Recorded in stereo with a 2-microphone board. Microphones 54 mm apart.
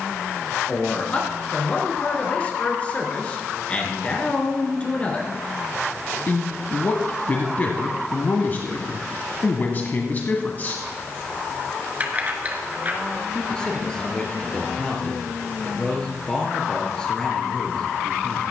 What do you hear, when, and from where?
0.7 s a man speaking: 25° left (ahead or behind), 4.5 m
6.3 s a man speaking: 35° left (ahead or behind), 2.0 m
12.0 s keys jangling: 30° right (ahead or behind), 2.5 m
13.3 s a man speaking: 15° left (ahead or behind), 4.5 m